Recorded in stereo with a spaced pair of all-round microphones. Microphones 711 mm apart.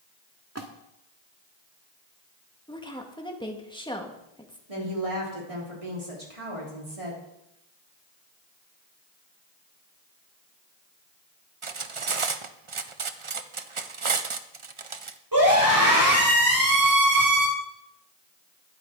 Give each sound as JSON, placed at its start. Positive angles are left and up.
{"t": 0.6, "sound": "a splash", "side_deg": -20, "distance_m": 1.6}
{"t": 2.7, "sound": "a woman speaking", "side_deg": 5, "distance_m": 1.8}
{"t": 4.7, "sound": "a woman speaking", "side_deg": -50, "distance_m": 4.5}
{"t": 11.6, "sound": "cutlery clinking", "side_deg": -45, "distance_m": 0.8}
{"t": 15.3, "sound": "a scream", "side_deg": -30, "distance_m": 6.5}